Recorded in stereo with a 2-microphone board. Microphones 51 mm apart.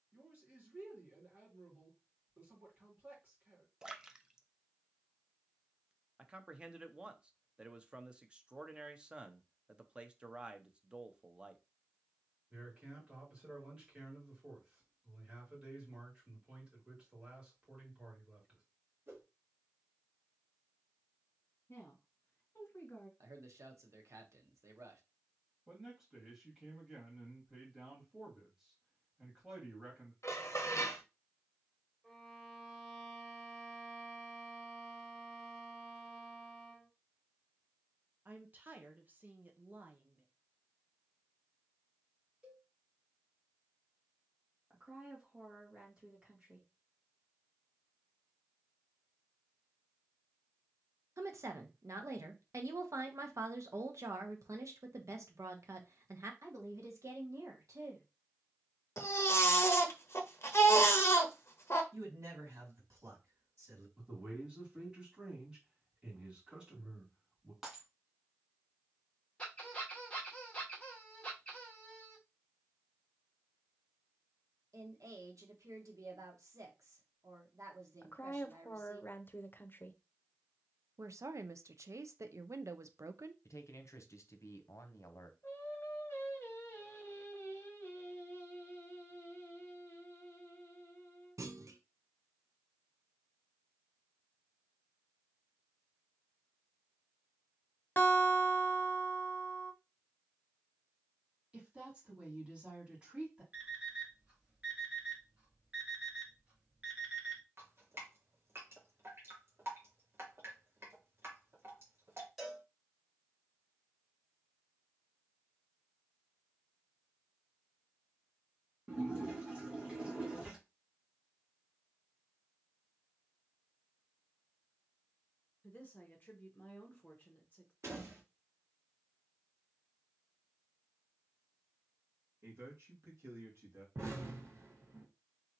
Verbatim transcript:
Yours is really an admirable, though somewhat complex character. I comprehended at once that it was from this extraordinary sun that the place derived its doleful light. We are camped opposite our lunch cairn of the fourth, only half a day's march from the point at which the last supporting party left us. Now, as regards... I heard the shouts of their captains. They rushed. But next day she came again and paid down four bits, and Clytie reckoned... I'm tired of seeing it lying there. A cry of horror ran through the country. Come at seven, not later, and you will find my father's old jar replenished with the best broadcut and half. I believe it is getting nearer, too. You would never have the pluck, said Lee. But the ways of fate are strange, and his customer... In age, it appeared to be about six, or that was the impression I received. A cry of horror ran through the country. We're sorry, Mister Chase, that your window was broken. To take an interest is to be on the alert. If that's the way you desire to treat them. To this I attribute my own fortunate success. A virtue peculiar to the...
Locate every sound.
0.1 s a man speaking: 35° right (ahead or behind), 2.5 m
3.8 s a splash: 15° right (ahead or behind), 0.5 m
6.2 s a man speaking: 20° right (ahead or behind), 0.6 m
12.5 s a man speaking: 20° right (ahead or behind), 3 m
19.1 s a whoosh: 55° right (ahead or behind), 1.9 m
21.7 s a woman speaking: 50° left (ahead or behind), 1.7 m
23.2 s a man speaking: 70° right (ahead or behind), 1.0 m
25.7 s a man speaking: 10° right (ahead or behind), 2.5 m
30.2 s dishes clattering: 65° left (ahead or behind), 0.9 m
32.0 s a violin: 5° right (ahead or behind), 1.2 m
38.2 s a woman speaking: 35° right (ahead or behind), 1.0 m
42.4 s a cowbell: 20° right (ahead or behind), 3.5 m
44.7 s a woman speaking: 20° right (ahead or behind), 2.5 m
51.2 s a woman speaking: 70° right (ahead or behind), 1.0 m
56.4 s a woman speaking: 70° right (ahead or behind), 1.6 m
59.0 s a baby crying: 55° left (ahead or behind), 0.9 m
61.9 s a man speaking: 80° right, 3 m
64.0 s a man speaking: 20° right (ahead or behind), 3 m
67.6 s breaking glass: 10° right (ahead or behind), 2 m
69.4 s a squeak: 25° left (ahead or behind), 1.7 m
74.7 s a woman speaking: 85° right, 1.4 m
78.0 s a woman speaking: 40° left (ahead or behind), 0.6 m
81.0 s a woman speaking: 70° right (ahead or behind), 0.5 m
83.5 s a man speaking: 70° left (ahead or behind), 0.8 m
85.4 s singing: 50° left (ahead or behind), 1.4 m
91.4 s a clunk: 80° right, 0.5 m
98.0 s a guitar: 35° left (ahead or behind), 0.7 m
101.5 s a woman speaking: 20° right (ahead or behind), 3.5 m
103.5 s an alarm clock: 25° right (ahead or behind), 2.5 m
107.6 s dripping: 50° right (ahead or behind), 1.6 m
112.4 s a cowbell: centre (ahead or behind), 2.5 m
118.9 s a splash: 20° right (ahead or behind), 1.5 m
125.6 s a woman speaking: 30° left (ahead or behind), 1.5 m
127.8 s a door slam: 65° right (ahead or behind), 1.5 m
132.4 s a man speaking: 60° right (ahead or behind), 2 m
133.9 s an explosion: 65° right (ahead or behind), 1.3 m